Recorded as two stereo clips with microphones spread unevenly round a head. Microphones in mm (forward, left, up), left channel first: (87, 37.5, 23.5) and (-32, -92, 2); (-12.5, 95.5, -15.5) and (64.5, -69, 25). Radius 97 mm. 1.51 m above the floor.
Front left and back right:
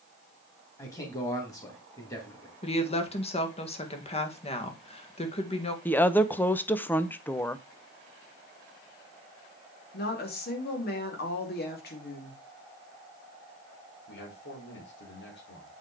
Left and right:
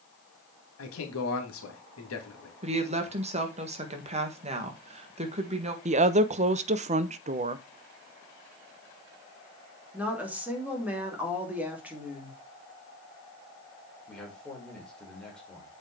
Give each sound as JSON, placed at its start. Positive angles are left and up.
{"t": 0.8, "sound": "a man speaking", "azimuth_deg": 125, "distance_m": 2.5}
{"t": 2.6, "sound": "a woman speaking", "azimuth_deg": -10, "distance_m": 1.9}
{"t": 5.8, "sound": "a woman speaking", "azimuth_deg": -25, "distance_m": 0.7}
{"t": 9.9, "sound": "a woman speaking", "azimuth_deg": 15, "distance_m": 3.0}
{"t": 14.1, "sound": "a man speaking", "azimuth_deg": 30, "distance_m": 4.5}